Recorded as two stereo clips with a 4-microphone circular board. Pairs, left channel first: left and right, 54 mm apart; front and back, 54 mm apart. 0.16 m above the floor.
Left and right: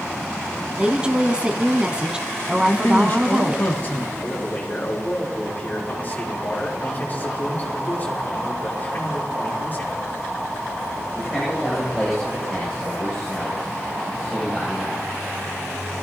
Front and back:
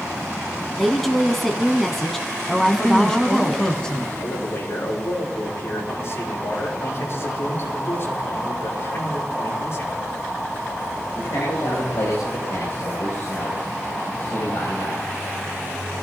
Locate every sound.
0.8 s a woman speaking: 75° right, 1.0 m
2.7 s a woman speaking: 70° left, 2.0 m
4.2 s a man speaking: 35° left, 6.5 m
11.2 s a man speaking: straight ahead, 8.5 m